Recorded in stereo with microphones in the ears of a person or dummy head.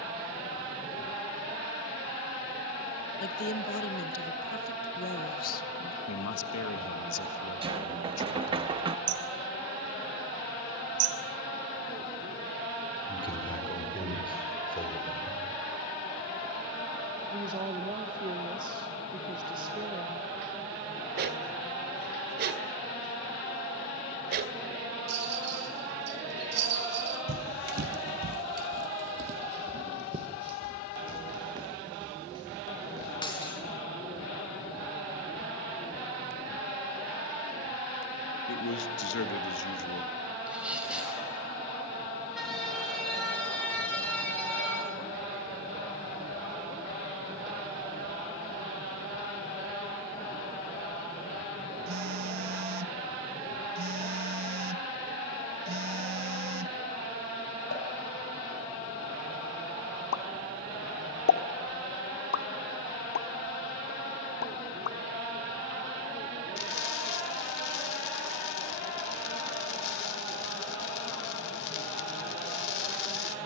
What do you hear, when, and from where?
3.2 s a woman speaking: 50° left (ahead or behind), 1.5 m
6.1 s a man speaking: 85° left, 1.4 m
7.6 s knocking: 25° right (ahead or behind), 1.0 m
9.1 s hammering: 45° right (ahead or behind), 1.0 m
13.1 s a man speaking: 30° left (ahead or behind), 5 m
17.3 s a woman speaking: 30° right (ahead or behind), 1.1 m
21.1 s a dog barking: 55° right (ahead or behind), 2 m
25.1 s a rattle: 60° right (ahead or behind), 4.5 m
27.3 s footsteps: 40° right (ahead or behind), 1.8 m; by 33.1 s 20° right (ahead or behind), 5.5 m
33.2 s breaking glass: 25° left (ahead or behind), 4 m
38.5 s a man speaking: 65° left (ahead or behind), 1.8 m
40.5 s a sneeze: 5° right (ahead or behind), 6 m
42.3 s a siren: centre (ahead or behind), 6 m; by 44.8 s 10° left (ahead or behind), 9 m
51.9 s a phone buzzing: 55° right (ahead or behind), 1.0 m
57.7 s a pop: 75° left (ahead or behind), 7 m
60.1 s a pop: 65° left (ahead or behind), 1.4 m
66.6 s frying: 60° left (ahead or behind), 1.7 m